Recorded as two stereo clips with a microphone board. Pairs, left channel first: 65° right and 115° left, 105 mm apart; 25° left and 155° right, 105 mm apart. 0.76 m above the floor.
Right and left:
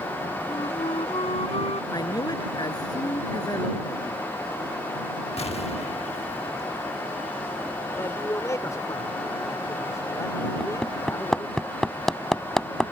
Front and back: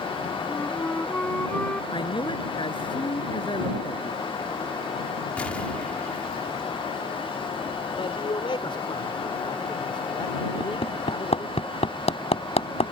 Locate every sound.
0.5 s a flute: 55° right
1.9 s a man speaking: 15° right
5.4 s an explosion: 55° right
8.0 s a man speaking: 10° right
10.6 s hammering: 20° left